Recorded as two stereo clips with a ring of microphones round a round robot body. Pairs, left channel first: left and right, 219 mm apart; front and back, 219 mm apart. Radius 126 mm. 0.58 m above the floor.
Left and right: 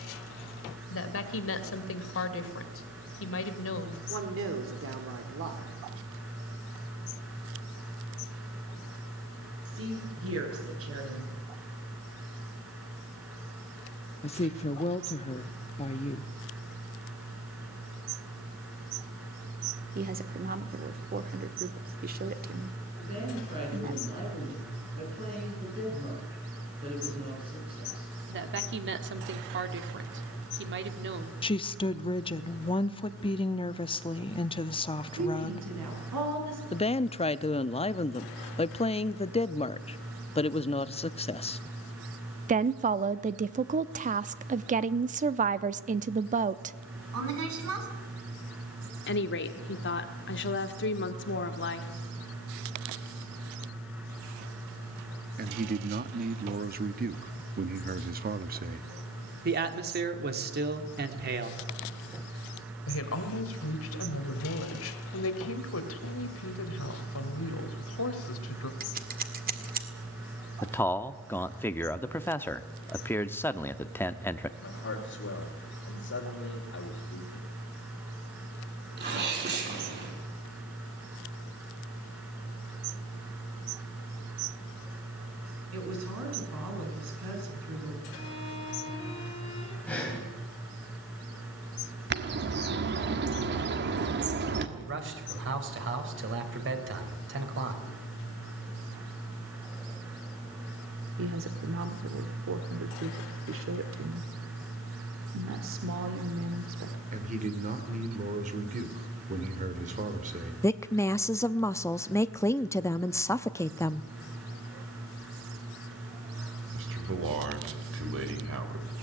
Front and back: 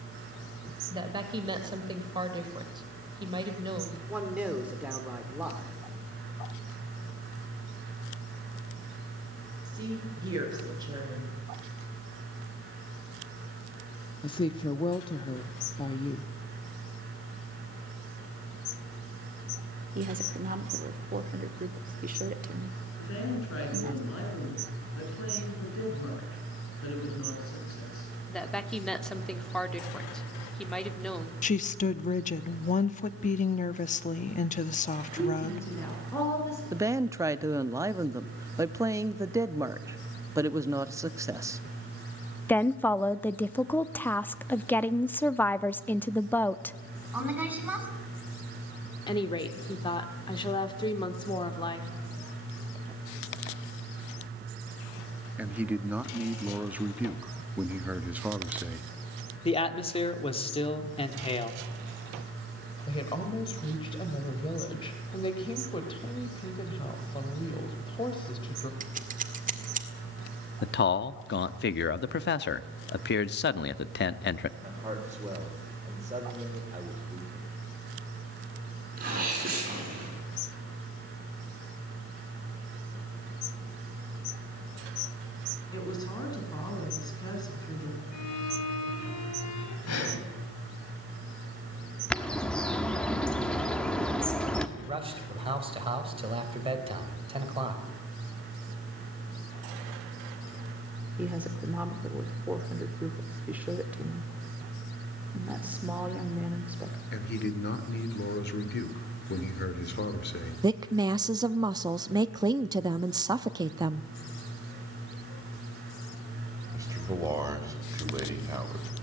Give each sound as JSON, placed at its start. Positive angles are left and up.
{"t": 0.9, "sound": "a woman speaking", "azimuth_deg": 110, "distance_m": 2.5}
{"t": 4.1, "sound": "a man speaking", "azimuth_deg": -95, "distance_m": 2.0}
{"t": 9.7, "sound": "a woman speaking", "azimuth_deg": -110, "distance_m": 9.5}
{"t": 14.2, "sound": "a woman speaking", "azimuth_deg": 50, "distance_m": 0.8}
{"t": 19.9, "sound": "a woman speaking", "azimuth_deg": -135, "distance_m": 1.7}
{"t": 23.0, "sound": "a woman speaking", "azimuth_deg": -20, "distance_m": 8.5}
{"t": 28.3, "sound": "a woman speaking", "azimuth_deg": -85, "distance_m": 1.9}
{"t": 31.4, "sound": "a woman speaking", "azimuth_deg": 35, "distance_m": 0.7}
{"t": 35.2, "sound": "a woman speaking", "azimuth_deg": -80, "distance_m": 7.0}
{"t": 36.7, "sound": "a woman speaking", "azimuth_deg": 115, "distance_m": 0.7}
{"t": 42.5, "sound": "a woman speaking", "azimuth_deg": -75, "distance_m": 0.7}
{"t": 47.1, "sound": "a woman speaking", "azimuth_deg": -100, "distance_m": 6.0}
{"t": 49.1, "sound": "a woman speaking", "azimuth_deg": 65, "distance_m": 1.8}
{"t": 55.4, "sound": "a man speaking", "azimuth_deg": -100, "distance_m": 1.0}
{"t": 59.5, "sound": "a man speaking", "azimuth_deg": -60, "distance_m": 2.0}
{"t": 62.9, "sound": "a woman speaking", "azimuth_deg": 70, "distance_m": 2.5}
{"t": 68.8, "sound": "scissors", "azimuth_deg": -130, "distance_m": 2.0}
{"t": 70.6, "sound": "a man speaking", "azimuth_deg": 10, "distance_m": 0.8}
{"t": 74.6, "sound": "a man speaking", "azimuth_deg": 100, "distance_m": 3.0}
{"t": 79.0, "sound": "a sneeze", "azimuth_deg": -130, "distance_m": 8.0}
{"t": 85.7, "sound": "a woman speaking", "azimuth_deg": -75, "distance_m": 5.5}
{"t": 88.1, "sound": "a violin", "azimuth_deg": 20, "distance_m": 5.0}
{"t": 89.9, "sound": "breathing", "azimuth_deg": 5, "distance_m": 4.0}
{"t": 92.1, "sound": "a bird", "azimuth_deg": -85, "distance_m": 1.5}
{"t": 94.8, "sound": "a man speaking", "azimuth_deg": -115, "distance_m": 3.5}
{"t": 101.2, "sound": "a woman speaking", "azimuth_deg": -100, "distance_m": 1.6}
{"t": 107.1, "sound": "a man speaking", "azimuth_deg": -35, "distance_m": 2.0}
{"t": 110.6, "sound": "a woman speaking", "azimuth_deg": 145, "distance_m": 0.6}
{"t": 116.7, "sound": "a man speaking", "azimuth_deg": -105, "distance_m": 3.5}